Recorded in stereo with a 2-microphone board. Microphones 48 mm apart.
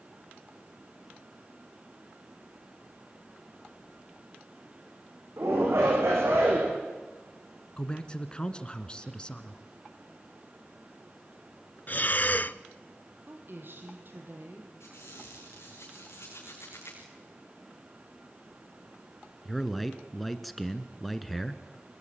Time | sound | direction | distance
5.4 | a shout | 80° right | 7.5 m
7.8 | a man speaking | 20° left (ahead or behind) | 1.3 m
11.9 | breathing | 40° left (ahead or behind) | 0.5 m
13.3 | a woman speaking | 55° right (ahead or behind) | 4 m
14.8 | a squeak | 75° left (ahead or behind) | 6 m
19.4 | a man speaking | centre (ahead or behind) | 1.5 m